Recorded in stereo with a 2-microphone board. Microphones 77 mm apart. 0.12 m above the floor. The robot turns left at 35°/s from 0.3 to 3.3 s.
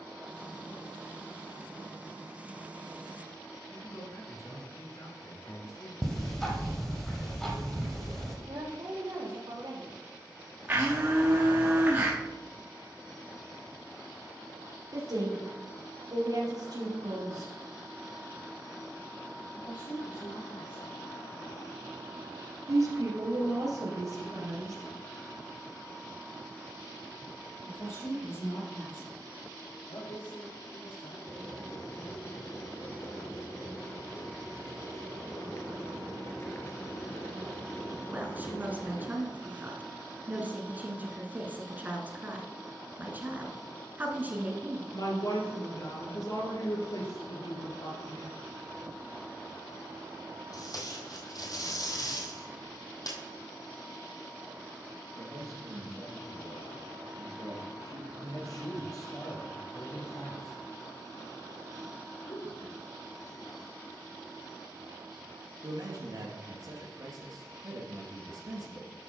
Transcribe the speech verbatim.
fifteen. David enters student quarters. Our students are puppets. These people will also be surprised. The question is not asked. Well, she was my child, he thought, noticing the change in her face at the child's cry. My child? How can she hate me? My wife, Madame, has already replaced the Duke of Buckingham. To imagine that, at such a crisis, headache might be dispensable,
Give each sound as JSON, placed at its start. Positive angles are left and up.
{"t": 3.7, "sound": "a man speaking", "side_deg": 40, "distance_m": 2.0}
{"t": 6.0, "sound": "ticking", "side_deg": 5, "distance_m": 2.0}
{"t": 8.5, "sound": "a woman speaking", "side_deg": -70, "distance_m": 3.0}
{"t": 10.7, "sound": "a blender", "side_deg": -30, "distance_m": 2.5}
{"t": 14.9, "sound": "a woman speaking", "side_deg": -55, "distance_m": 3.5}
{"t": 19.5, "sound": "a woman speaking", "side_deg": 70, "distance_m": 4.5}
{"t": 22.7, "sound": "a woman speaking", "side_deg": -50, "distance_m": 3.0}
{"t": 27.7, "sound": "a woman speaking", "side_deg": 35, "distance_m": 3.0}
{"t": 29.9, "sound": "a man speaking", "side_deg": 75, "distance_m": 5.0}
{"t": 31.3, "sound": "boiling", "side_deg": 35, "distance_m": 1.1}
{"t": 38.1, "sound": "a woman speaking", "side_deg": -25, "distance_m": 1.4}
{"t": 44.9, "sound": "a woman speaking", "side_deg": 55, "distance_m": 2.5}
{"t": 50.5, "sound": "tape being pulled", "side_deg": 50, "distance_m": 1.7}
{"t": 55.2, "sound": "a man speaking", "side_deg": -50, "distance_m": 2.5}
{"t": 58.2, "sound": "a man speaking", "side_deg": 50, "distance_m": 2.0}
{"t": 62.2, "sound": "a man speaking", "side_deg": 70, "distance_m": 4.0}
{"t": 65.6, "sound": "a man speaking", "side_deg": -55, "distance_m": 2.5}